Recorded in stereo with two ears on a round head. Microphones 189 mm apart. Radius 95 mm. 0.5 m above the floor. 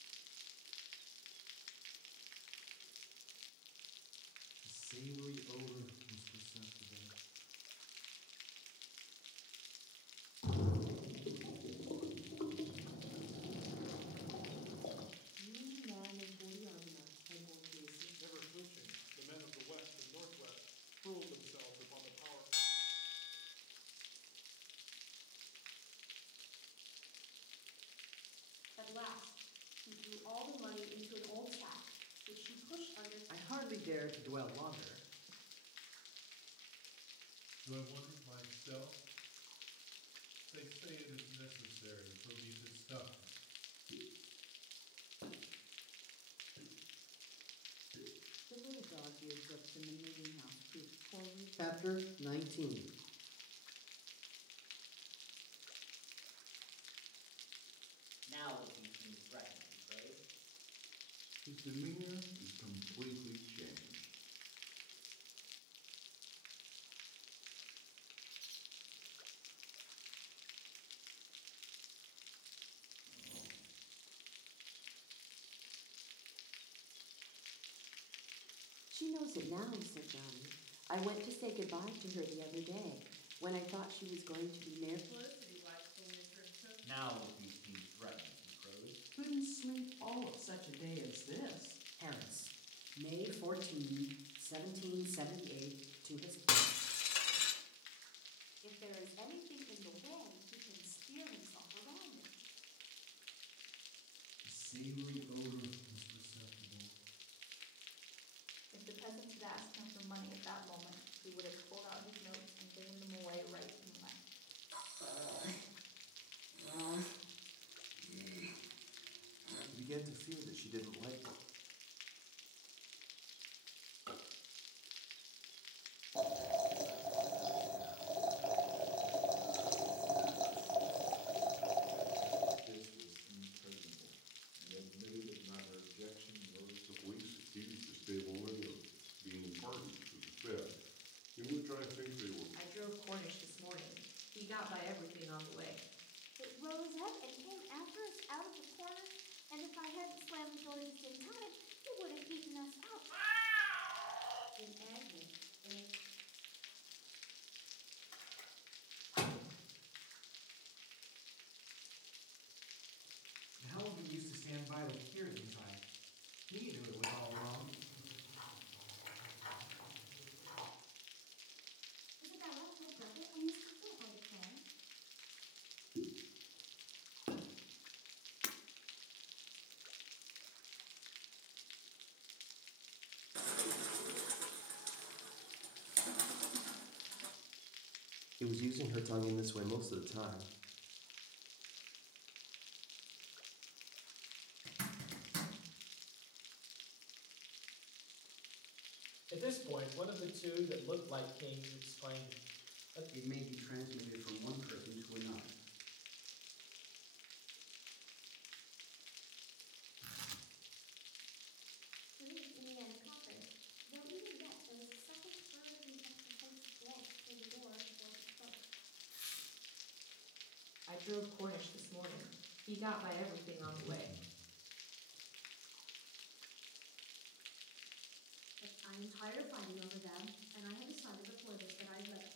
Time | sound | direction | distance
4.6 | a man speaking | 35° left (ahead or behind) | 0.8 m
10.4 | a splash | 50° left (ahead or behind) | 0.9 m
15.4 | a woman speaking | 5° right (ahead or behind) | 1.3 m
18.2 | a man speaking | 30° left (ahead or behind) | 1.1 m
22.5 | a bell | 80° left | 0.7 m
28.8 | a woman speaking | 30° left (ahead or behind) | 1.4 m
33.3 | a man speaking | 35° right (ahead or behind) | 0.8 m
37.6 | a man speaking | 30° right (ahead or behind) | 2.5 m
43.9 | a pop | 50° right (ahead or behind) | 3 m
48.5 | a woman speaking | 20° left (ahead or behind) | 0.7 m
51.6 | a man speaking | 20° left (ahead or behind) | 0.8 m
58.3 | a man speaking | 30° right (ahead or behind) | 2 m
61.5 | a man speaking | 30° right (ahead or behind) | 1.0 m
68.2 | a bird | 40° right (ahead or behind) | 1.7 m
73.1 | a whoosh | 70° right (ahead or behind) | 2.5 m
78.9 | a woman speaking | 20° right (ahead or behind) | 0.7 m
85.1 | a woman speaking | 70° right (ahead or behind) | 2.5 m
86.8 | a man speaking | 15° right (ahead or behind) | 2.0 m
89.2 | a woman speaking | 30° left (ahead or behind) | 1.4 m
92.0 | a man speaking | 20° right (ahead or behind) | 1.1 m
96.5 | breaking glass | 65° left (ahead or behind) | 0.6 m
98.6 | a woman speaking | 30° left (ahead or behind) | 1.2 m
104.4 | a man speaking | 35° right (ahead or behind) | 3 m
108.7 | a woman speaking | 15° left (ahead or behind) | 1.2 m
114.7 | breathing | 45° right (ahead or behind) | 2.5 m
119.7 | a man speaking | 15° right (ahead or behind) | 0.9 m
121.2 | chopping | 65° right (ahead or behind) | 3 m
126.2 | boiling | 5° right (ahead or behind) | 0.7 m
132.7 | a man speaking | 45° right (ahead or behind) | 1.2 m
136.9 | a man speaking | 10° right (ahead or behind) | 1.3 m
142.6 | a woman speaking | 20° left (ahead or behind) | 1.7 m
146.4 | a woman speaking | 10° left (ahead or behind) | 1.2 m
153.1 | a cat meowing | 80° right | 1.2 m
154.6 | a woman speaking | 35° right (ahead or behind) | 1.9 m
155.9 | a finger snap | 40° right (ahead or behind) | 1.1 m
158.1 | a rattle | 25° left (ahead or behind) | 1.2 m
163.6 | a man speaking | 75° right (ahead or behind) | 3 m
167.0 | ticking | 30° left (ahead or behind) | 2.5 m
172.2 | a woman speaking | 65° right (ahead or behind) | 2.5 m
175.9 | a pop | 40° right (ahead or behind) | 1.0 m
178.4 | breaking glass | 60° left (ahead or behind) | 0.6 m
183.3 | a bird | 75° right (ahead or behind) | 1.5 m
188.4 | a man speaking | 25° right (ahead or behind) | 0.7 m
194.7 | a zipper | 75° right (ahead or behind) | 1.8 m
199.3 | a man speaking | 20° left (ahead or behind) | 1.6 m
203.1 | a man speaking | 65° right (ahead or behind) | 2.5 m
210.0 | tearing paper | 65° right (ahead or behind) | 0.7 m
212.2 | a woman speaking | 45° left (ahead or behind) | 1.6 m
219.1 | a squeak | 55° left (ahead or behind) | 2 m
220.9 | a woman speaking | 20° right (ahead or behind) | 1.3 m
223.6 | breathing | 65° left (ahead or behind) | 1.3 m
228.6 | a woman speaking | 75° right (ahead or behind) | 3 m